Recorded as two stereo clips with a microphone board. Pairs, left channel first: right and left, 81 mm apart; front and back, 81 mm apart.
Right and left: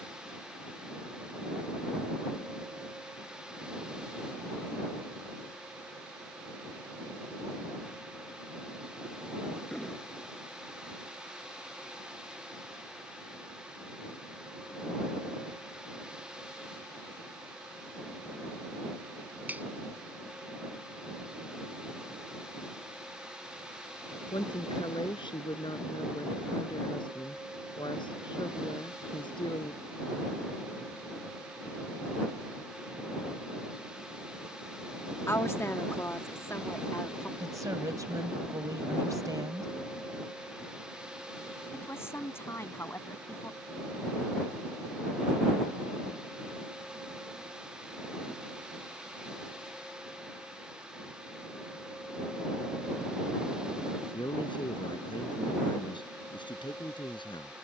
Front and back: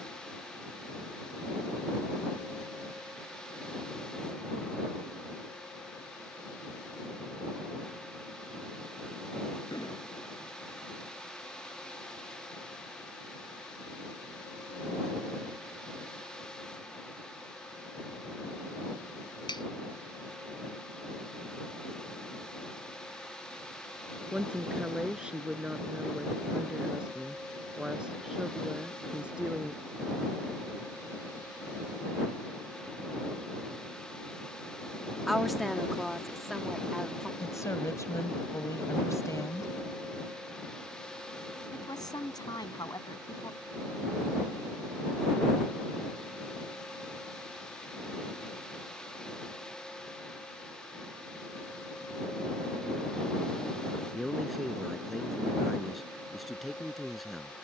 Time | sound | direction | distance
9.7 | an explosion | 10° right | ?
19.5 | a finger snap | 20° left | ?
24.3 | a woman speaking | 100° right | ?
35.3 | a woman speaking | 90° right | ?
37.4 | a woman speaking | 50° left | ?
41.7 | a woman speaking | 30° right | ?
54.1 | a man speaking | 90° right | ?